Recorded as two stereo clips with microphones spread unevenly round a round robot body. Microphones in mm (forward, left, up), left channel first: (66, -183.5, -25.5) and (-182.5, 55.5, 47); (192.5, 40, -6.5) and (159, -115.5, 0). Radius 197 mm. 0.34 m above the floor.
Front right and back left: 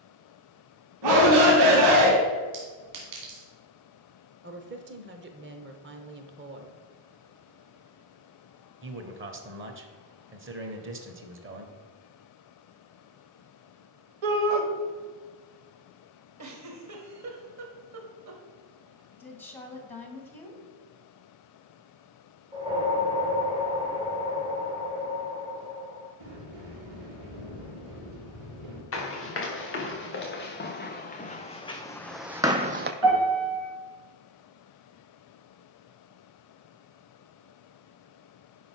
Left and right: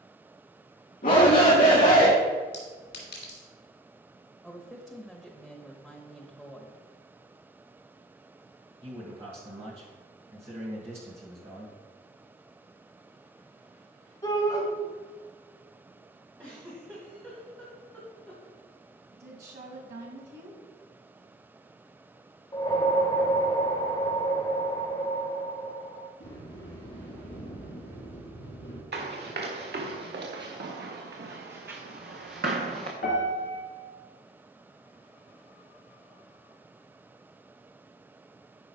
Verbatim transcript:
Over fifteen hundred men were finally employed. He wouldn't cost them much, considering the distance he was going. Did Charlotte dine with you?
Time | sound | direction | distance
1.0 | a shout | 120° left | 3.5 m
2.5 | a clink | 90° left | 2 m
4.4 | a woman speaking | 160° left | 0.8 m
8.8 | a man speaking | 165° right | 1.5 m
14.2 | a shout | 140° left | 1.5 m
16.4 | a giggle | straight behind | 1.6 m
19.1 | a woman speaking | 120° right | 2 m
22.5 | a whoosh | 50° left | 1.6 m
26.2 | a sliding door | 120° left | 3.5 m
28.9 | running footsteps | 100° right | 3 m
33.0 | a piano | 105° left | 2.5 m